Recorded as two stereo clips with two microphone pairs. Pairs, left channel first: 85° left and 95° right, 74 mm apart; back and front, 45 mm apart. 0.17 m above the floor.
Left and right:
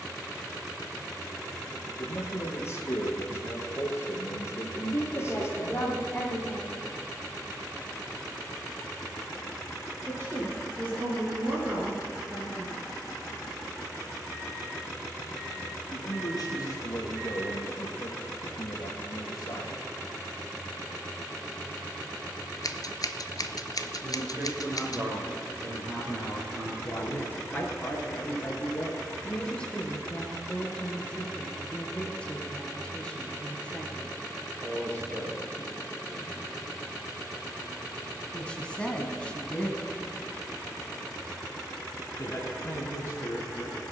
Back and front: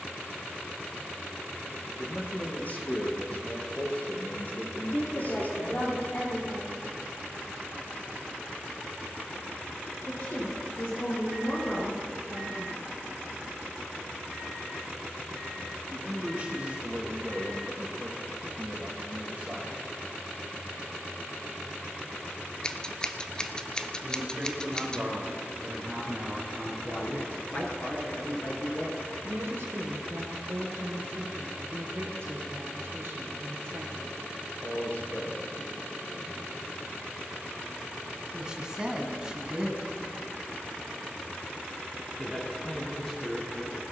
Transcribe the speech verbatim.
Imagining a sphere that is more wholesome than drifting He into the suggests system. rubbing everything. The key is holding your rod like that. The easier chooses to let it go and let you hook it, picking it up on the other side. We need three amount garlic for half an hour. Um, yeah, we have to fight hard for every bite we get. Number three, that overcoming fear, the ability of adaptation and acceptance. Always better. Well, she said she did. So that kind of puts her, her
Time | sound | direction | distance
2.0 | a man speaking | 135° left | 3 m
4.8 | a woman speaking | 155° left | 3 m
10.1 | a woman speaking | 150° right | 2.5 m
15.9 | a man speaking | 65° left | 3.5 m
22.6 | scissors | 110° left | 0.8 m
24.0 | a man speaking | 50° right | 3 m
26.9 | a man speaking | 145° left | 3 m
29.2 | a woman speaking | 10° left | 2.5 m
34.4 | a man speaking | 145° right | 6 m
38.3 | a woman speaking | 35° left | 1.6 m
42.2 | a man speaking | 105° left | 2.0 m